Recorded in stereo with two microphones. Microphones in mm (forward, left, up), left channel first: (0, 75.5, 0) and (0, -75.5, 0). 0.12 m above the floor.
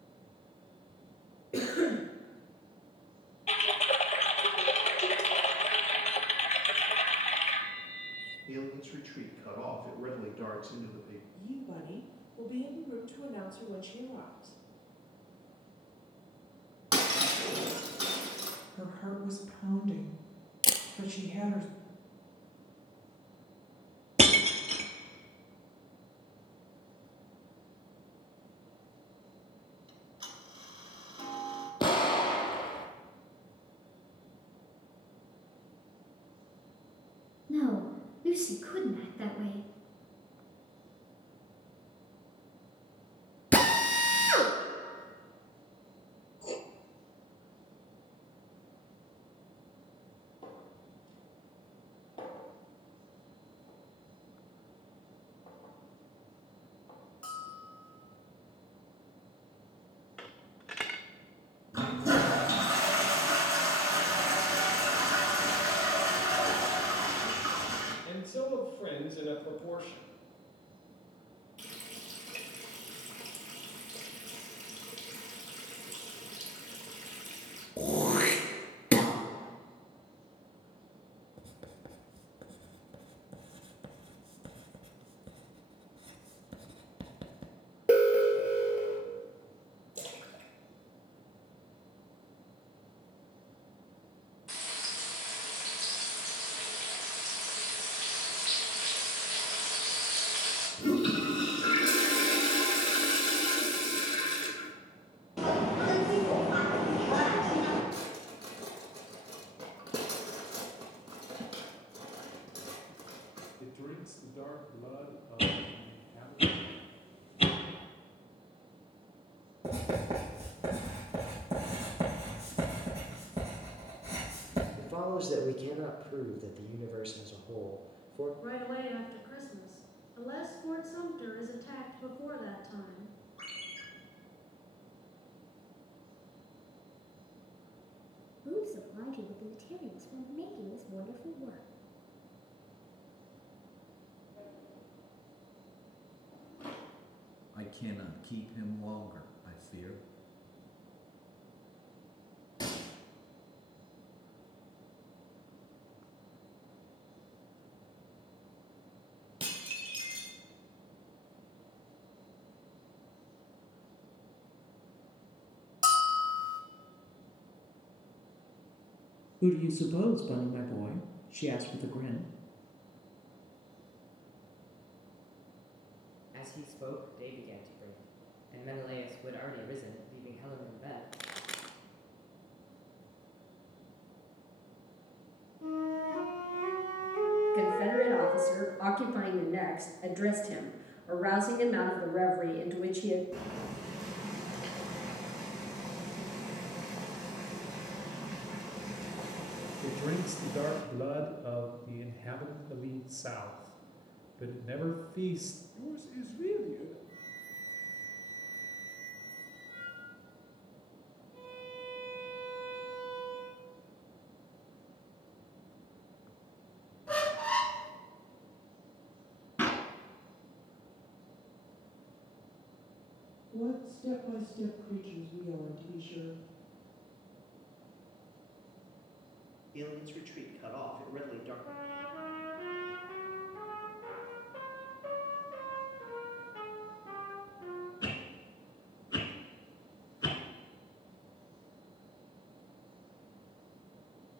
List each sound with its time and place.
1.5 s a cough: 25° left (ahead or behind), 1.8 m
3.5 s typing on a keyboard: 55° left (ahead or behind), 0.6 m
8.5 s a man speaking: 40° right (ahead or behind), 2.5 m
11.3 s a woman speaking: 30° left (ahead or behind), 2 m
16.9 s breaking glass: 40° right (ahead or behind), 3 m
18.7 s a woman speaking: 5° right (ahead or behind), 2.5 m
20.6 s a camera shutter: 30° left (ahead or behind), 0.5 m
24.2 s breaking glass: 50° right (ahead or behind), 0.7 m
29.9 s ticking: 40° right (ahead or behind), 1.2 m
31.8 s an explosion: 30° left (ahead or behind), 1.2 m
37.5 s a woman speaking: 10° right (ahead or behind), 2 m
43.5 s a drill: 10° left (ahead or behind), 1.6 m
46.4 s writing: 35° left (ahead or behind), 0.6 m
50.4 s a clink: 35° left (ahead or behind), 1.5 m
57.2 s a bell: 10° left (ahead or behind), 1.9 m
60.2 s a dropped coin: 5° left (ahead or behind), 0.9 m
61.7 s a toilet flushing: 20° right (ahead or behind), 1.8 m
68.0 s a man speaking: 35° left (ahead or behind), 2.5 m
71.6 s a running tap: 60° right (ahead or behind), 1.6 m
77.8 s throat clearing: 10° left (ahead or behind), 1.3 m
81.4 s writing: 40° right (ahead or behind), 0.8 m
87.9 s an alarm: 10° right (ahead or behind), 1.4 m
90.0 s a splash: 55° right (ahead or behind), 1.6 m
94.5 s frying: centre (ahead or behind), 3 m
100.8 s a toilet flushing: 35° left (ahead or behind), 1.8 m
105.4 s a bird: centre (ahead or behind), 2.5 m
107.9 s a drawer: 35° right (ahead or behind), 2.5 m
113.6 s a man speaking: 15° left (ahead or behind), 3 m
115.4 s a whoosh: 40° left (ahead or behind), 1.4 m
119.6 s writing: 45° right (ahead or behind), 3.5 m
124.8 s a man speaking: 40° right (ahead or behind), 1.6 m
128.4 s a woman speaking: 20° left (ahead or behind), 1.4 m
133.4 s a ringtone: 45° right (ahead or behind), 2 m
138.4 s a woman speaking: 20° right (ahead or behind), 1.8 m
144.4 s a drawer: 15° left (ahead or behind), 2.5 m
147.5 s a man speaking: 25° left (ahead or behind), 1.1 m
152.6 s a gunshot: 30° left (ahead or behind), 0.9 m
159.4 s dishes clattering: 40° right (ahead or behind), 1.9 m
165.8 s a bell: 65° right (ahead or behind), 2.5 m
169.4 s a woman speaking: 50° left (ahead or behind), 2 m
176.3 s a man speaking: 30° right (ahead or behind), 2.5 m
181.1 s a pop: 5° left (ahead or behind), 0.7 m
185.6 s a flute: 65° right (ahead or behind), 1.8 m
187.5 s a woman speaking: 15° right (ahead or behind), 2.5 m
193.3 s boiling: 5° right (ahead or behind), 2 m
199.8 s a man speaking: 25° right (ahead or behind), 1.4 m
205.7 s a man speaking: 20° left (ahead or behind), 1.5 m
207.1 s a flute: 45° right (ahead or behind), 2.5 m
211.3 s a violin: 5° left (ahead or behind), 3.5 m
217.1 s a squeak: 10° left (ahead or behind), 0.6 m
219.6 s a clap: 10° left (ahead or behind), 1.2 m
223.5 s a woman speaking: 30° left (ahead or behind), 2.5 m
229.7 s a man speaking: 55° right (ahead or behind), 2.5 m
231.7 s a trumpet: 30° right (ahead or behind), 2.5 m
238.0 s a whoosh: 25° left (ahead or behind), 1.8 m